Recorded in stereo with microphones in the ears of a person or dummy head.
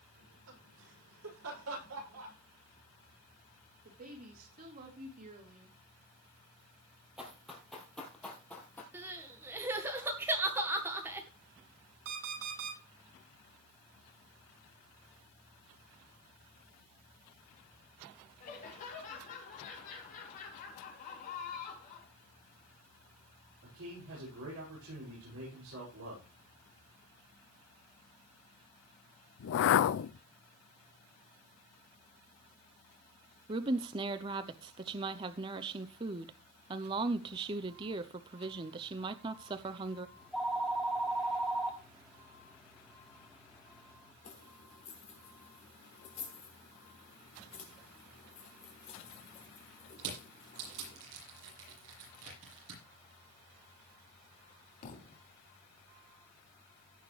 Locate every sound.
0.1 s laughter: 85° right, 7.5 m
3.9 s a woman speaking: 45° right (ahead or behind), 3 m
7.2 s running footsteps: 5° right (ahead or behind), 3.5 m; by 8.8 s 10° left (ahead or behind), 4.5 m
8.9 s crying: 15° right (ahead or behind), 1.8 m
12.1 s an alarm clock: 80° right, 5 m
18.4 s laughter: 45° left (ahead or behind), 4.5 m
23.6 s a man speaking: 75° right (ahead or behind), 7 m
29.4 s a whoosh: 70° left (ahead or behind), 0.7 m
33.5 s a woman speaking: 30° right (ahead or behind), 0.7 m
40.2 s a phone ringing: centre (ahead or behind), 3.5 m
44.2 s keys jangling: 40° left (ahead or behind), 3.5 m
50.0 s crushing: 75° right (ahead or behind), 7 m
54.8 s a thud: 45° left (ahead or behind), 2.5 m